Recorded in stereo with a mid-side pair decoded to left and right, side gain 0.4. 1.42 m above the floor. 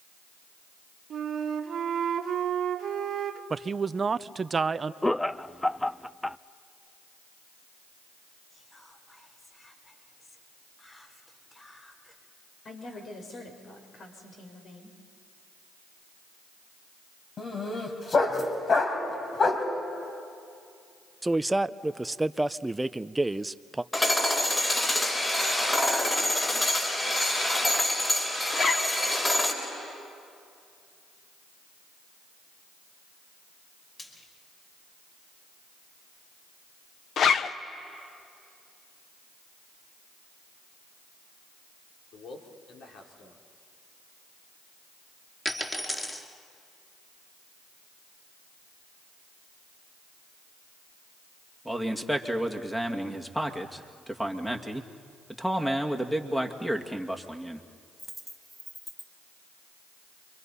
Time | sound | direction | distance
1.1 | a flute | 65° right | 1.6 m
3.5 | a man speaking | 35° right | 0.7 m
5.0 | laughter | 10° left | 0.7 m
8.5 | whispering | 25° left | 5.5 m
12.7 | a woman speaking | 55° left | 6 m
17.4 | a dog barking | 45° left | 3.5 m
21.2 | a man speaking | 15° right | 0.6 m
23.9 | hammering | 25° left | 4.5 m
28.5 | a zipper | 50° left | 2 m
34.0 | frying | 35° left | 5 m
37.2 | a zipper | 60° left | 1.0 m
42.1 | a man speaking | 65° left | 4 m
45.5 | a dropped coin | 10° left | 4 m
51.6 | a man speaking | straight ahead | 2.5 m
58.0 | a dropped coin | 15° left | 3.5 m